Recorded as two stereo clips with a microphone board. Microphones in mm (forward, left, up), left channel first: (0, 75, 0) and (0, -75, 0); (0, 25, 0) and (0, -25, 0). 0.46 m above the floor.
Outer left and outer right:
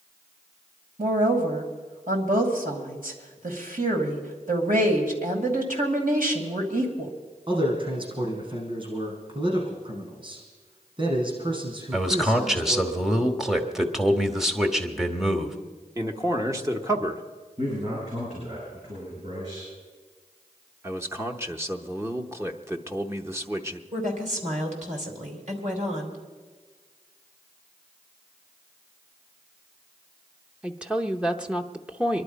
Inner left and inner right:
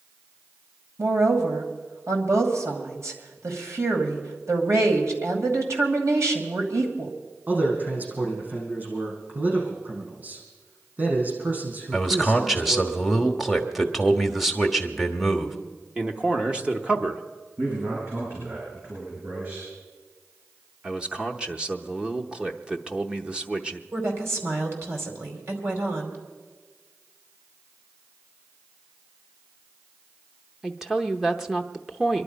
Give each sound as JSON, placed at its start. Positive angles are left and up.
{"t": 1.0, "sound": "a woman speaking", "side_deg": -70, "distance_m": 2.5}
{"t": 7.5, "sound": "a man speaking", "side_deg": -35, "distance_m": 5.0}
{"t": 11.9, "sound": "a man speaking", "side_deg": -5, "distance_m": 1.2}
{"t": 15.9, "sound": "a man speaking", "side_deg": -20, "distance_m": 1.1}
{"t": 17.6, "sound": "a man speaking", "side_deg": -50, "distance_m": 7.0}
{"t": 20.8, "sound": "a man speaking", "side_deg": -20, "distance_m": 0.8}
{"t": 23.9, "sound": "a woman speaking", "side_deg": -55, "distance_m": 2.5}
{"t": 30.6, "sound": "a woman speaking", "side_deg": -10, "distance_m": 0.7}